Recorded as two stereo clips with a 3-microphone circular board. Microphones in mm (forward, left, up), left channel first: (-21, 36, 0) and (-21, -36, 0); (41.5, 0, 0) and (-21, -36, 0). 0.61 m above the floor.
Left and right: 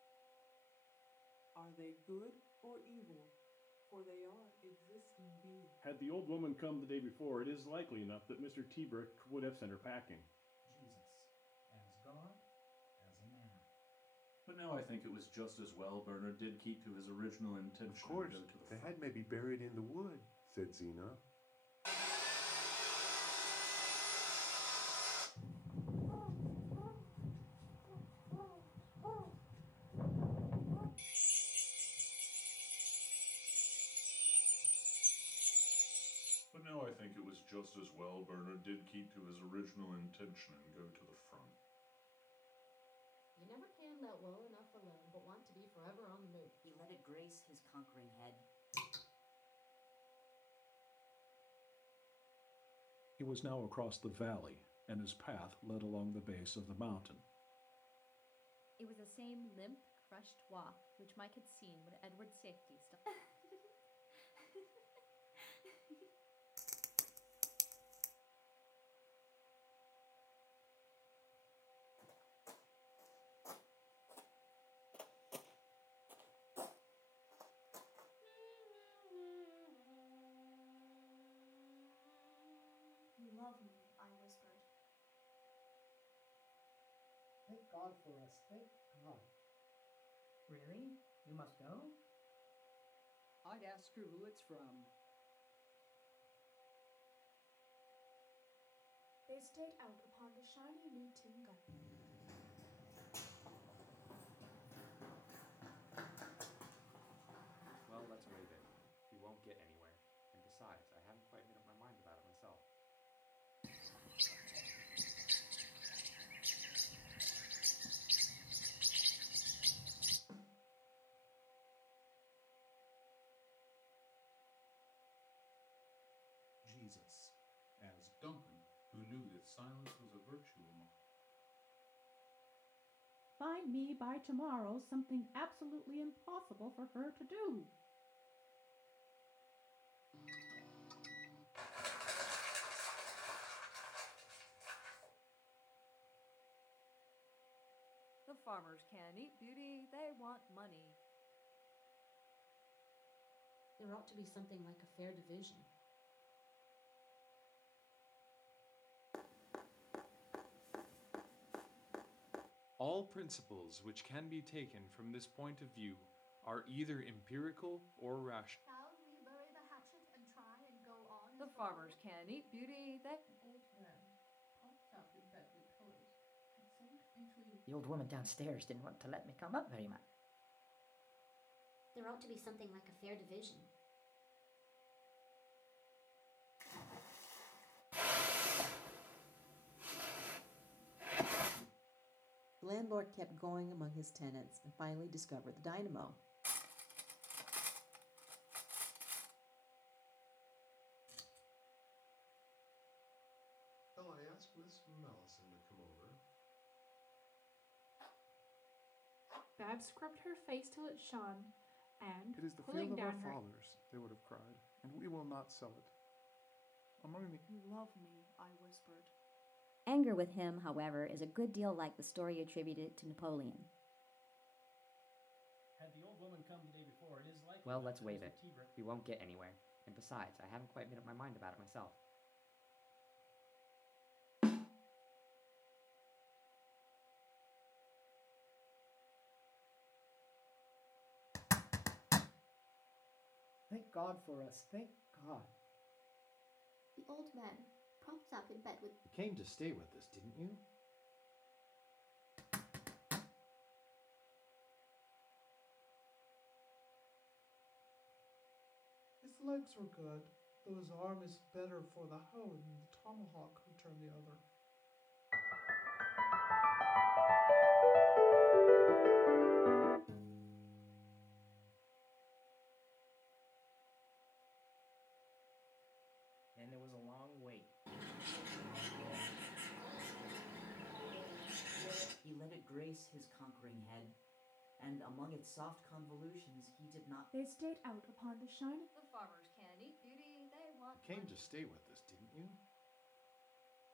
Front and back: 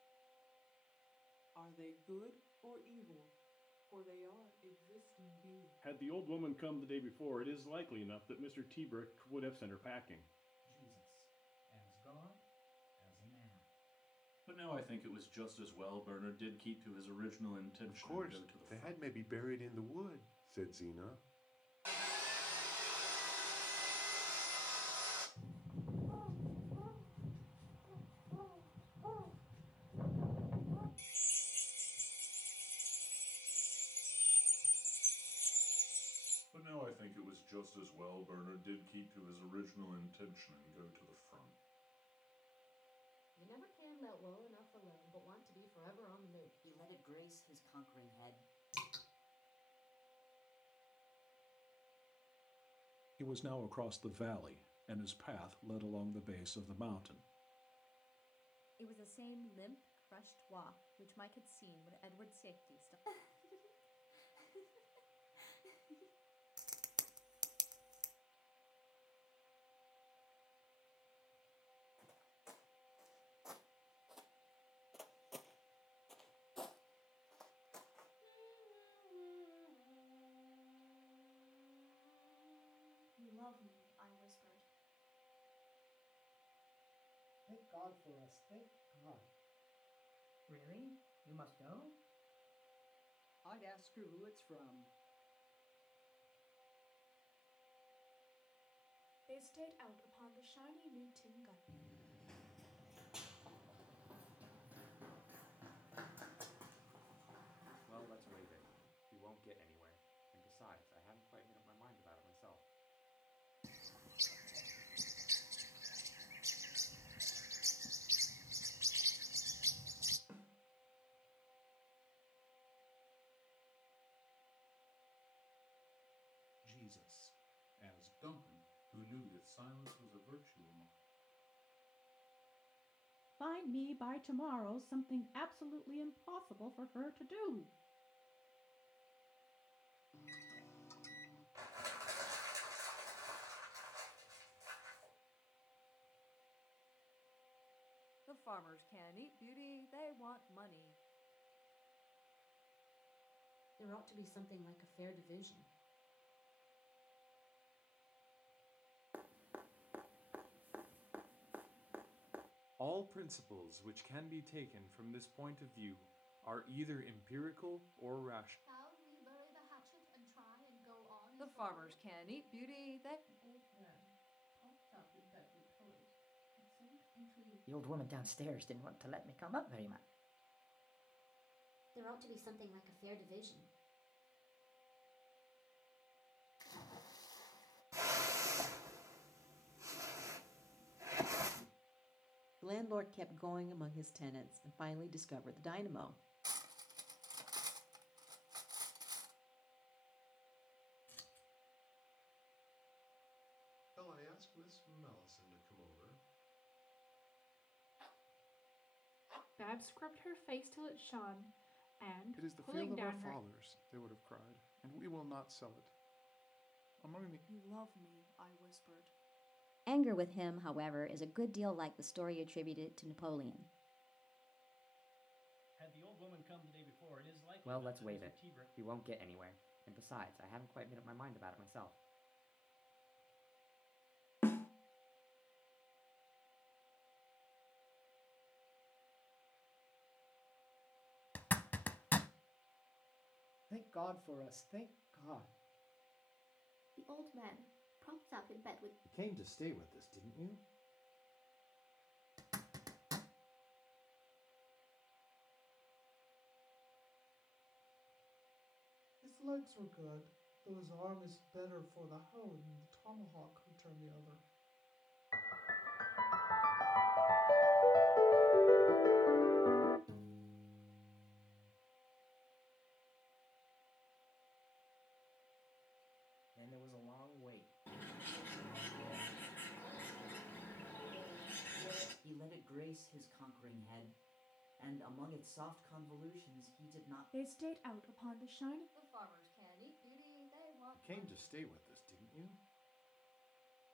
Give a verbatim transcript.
Are they good or evil? For they are existing beings. Had the old woman come the day before, it is likely enough that Mister Tebrick would have sent her packing. Jesus, as God, as a man. But now I think it was just as well Bernard did keep to his original intention. Of course, to the, the head may be buried in the wood, said Zena. But now I think it was just as well Bernard did keep to his original intention and go to the front. You never can let well enough alone, but want to be forever on the move. He let it grace his conquering head. He was now across the valley, and his path led along the base of the mountain. It was the same limp, crushed walk which Mike had seen with Edward's safety stuff. You love me, I whispered. Thank God for us, thank God. Really? You must go? I'd ask her who it's from. They stayed out upon the shiny new tin gun. Well, let's waive it. We won't get anywhere. And besides, I haven't quite made up my mind about it myself. Jesus, as Duncan, who knew that silence was a virtue among. Find me by tomorrow something absolutely impossible for her to do. The farmers can't eat beauty, they want money. There ought to be something like a fair division. All principles which can be taken from this point of view are either empirical or rational. Shall we bury the hatchet and try and go on? The farmers can't eat beauty, they... Old man popped up in bed with pillows. The old woman downstairs didn't want to let me come up very much. There ought to be something like a fair division. The landlord kept going among his tenants and finally discovered the dynamo. Shall I ask Miss Malison to come over? Babs scrubbed her face till it shone, and, it is the field of our fathers, they would have cried, and we will not sell it. Among the... You love me, I whispered. Anger with him, however, is a good deal like the story attributed to Napoleon. Had the old woman come the day before, it is likely... Well, let's waive it. We won't get anywhere. And besides, I haven't quite made up my mind about it myself. Thank God for us, thank God. The old man, propped up in bed with... You came to stay with us, didn't you? His legs were good, though his arm is better for the hoe than the tomahawk, returned the other. And there was a long wait. He let it grace his conquering head, and among its soft convolutions he did not... They stayed out upon the shiny... The farmers can't eat beauty, they want... You came to stay with us, didn't you?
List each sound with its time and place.
1.6 s a woman speaking: 80° left, 1.0 m; by 5.7 s 145° left, 3.5 m
5.8 s a man speaking: 100° left, 0.8 m
10.7 s a man speaking: 100° left, 3 m
14.5 s a man speaking: 125° left, 3 m
17.9 s a man speaking: 115° left, 1.1 m
21.9 s sawing: 150° left, 4 m
25.4 s a bird: 145° left, 3 m
31.0 s a drill: 25° right, 1.6 m
36.5 s a man speaking: 165° left, 3 m
43.4 s a woman speaking: 65° left, 2.5 m
46.6 s a man speaking: 45° left, 1.6 m
48.7 s dripping: 135° left, 2 m
53.2 s a man speaking: 140° left, 0.6 m
58.8 s a woman speaking: 40° left, 0.8 m
63.1 s a giggle: 15° left, 2 m
66.6 s a crack: 130° right, 0.6 m
72.0 s footsteps: 130° left, 1.8 m; by 78.1 s 50° right, 1.5 m
78.2 s singing: 10° left, 2.5 m
83.2 s a woman speaking: 130° left, 4 m
87.5 s a man speaking: 125° left, 4 m
90.5 s a man speaking: 145° left, 3 m
93.4 s a woman speaking: 20° right, 1.1 m
99.3 s a woman speaking: 65° right, 2.5 m
101.7 s running footsteps: 80° left, 0.7 m; by 108.9 s 155° left, 4 m
107.9 s a man speaking: 20° right, 1.3 m
113.6 s a bird: 145° right, 0.6 m
120.3 s a snare drum: 90° right, 1.7 m
126.6 s a man speaking: 95° left, 1.3 m
128.2 s a man speaking: 170° left, 3 m
129.9 s a snare drum: 160° right, 1.3 m
133.4 s a woman speaking: 45° right, 0.8 m
140.1 s a microwave: 25° left, 0.6 m
141.6 s crushing: 175° left, 4 m
148.3 s a woman speaking: 50° left, 0.6 m
153.8 s a woman speaking: 70° left, 1.7 m
159.1 s dripping: 170° left, 0.6 m
162.8 s a man speaking: 170° left, 0.9 m
168.7 s a woman speaking: 140° right, 1.9 m
171.4 s a woman speaking: 65° right, 0.9 m
173.3 s a woman speaking: 175° left, 4 m
177.7 s a man speaking: 120° right, 0.7 m
181.9 s a woman speaking: 175° left, 2 m
186.6 s a splash: 40° left, 1.2 m
187.9 s a whoosh: 145° right, 1.1 m
192.6 s a woman speaking: 75° right, 0.9 m
196.4 s cutlery clinking: 150° right, 0.9 m
201.1 s scissors: 30° right, 1.2 m
204.0 s a man speaking: 115° left, 3 m
208.0 s a zipper: 135° left, 2.5 m
209.6 s a woman speaking: 35° right, 1.4 m
212.4 s a man speaking: 120° left, 0.7 m
217.5 s a woman speaking: 130° left, 0.8 m
219.9 s a woman speaking: 80° right, 0.6 m
225.8 s a man speaking: 80° right, 2 m
227.7 s a man speaking: 140° right, 0.6 m
234.4 s a snare drum: 20° right, 0.7 m
241.3 s a zipper: 85° left, 0.5 m
243.7 s a man speaking: 105° left, 1.3 m
247.0 s a woman speaking: 95° right, 1.5 m
249.1 s a man speaking: 20° left, 0.8 m
252.4 s a zipper: 155° right, 0.9 m
259.2 s a woman speaking: 170° right, 2.5 m
265.3 s a piano: 25° left, 0.5 m
270.1 s a piano: 125° right, 1.6 m
276.6 s a man speaking: 20° left, 2 m
277.9 s a bird: 30° right, 2.5 m
282.2 s a man speaking: 155° left, 1.9 m
287.3 s a woman speaking: 65° right, 0.9 m
288.9 s a woman speaking: 170° right, 2.5 m
290.9 s a man speaking: 40° left, 1.0 m